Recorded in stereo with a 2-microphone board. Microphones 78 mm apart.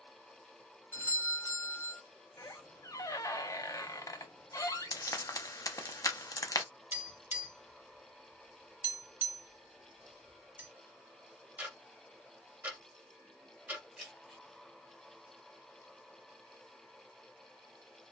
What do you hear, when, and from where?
0.9 s a doorbell: 30° left (ahead or behind), 1.5 m
2.4 s a squeak: 45° left (ahead or behind), 0.5 m
4.9 s frying: 50° left (ahead or behind), 0.5 m
6.9 s tapping: 30° right (ahead or behind), 0.9 m
11.6 s ticking: 20° right (ahead or behind), 0.9 m
14.0 s keys jangling: 5° right (ahead or behind), 1.4 m